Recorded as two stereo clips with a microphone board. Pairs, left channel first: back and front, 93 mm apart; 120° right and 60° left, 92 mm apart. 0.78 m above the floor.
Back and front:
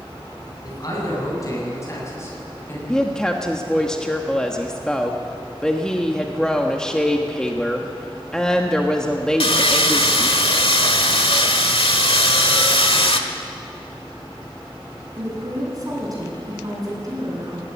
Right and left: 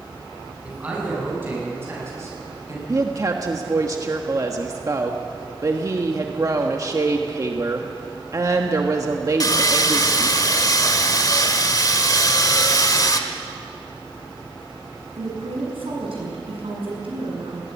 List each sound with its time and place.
0.6 s a man speaking: 130° left, 8 m; by 2.8 s 110° left, 6.5 m
2.9 s a woman speaking: 100° left, 1.4 m
9.4 s sawing: 170° right, 1.5 m
15.2 s a woman speaking: 50° left, 7 m